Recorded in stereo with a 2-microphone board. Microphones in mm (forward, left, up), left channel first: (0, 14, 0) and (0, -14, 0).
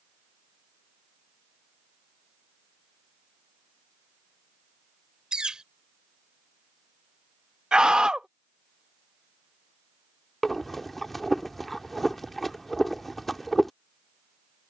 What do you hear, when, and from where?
5.3 s a bird: 30° right (ahead or behind)
7.7 s a scream: 30° right (ahead or behind)
10.4 s breathing: 5° left (ahead or behind)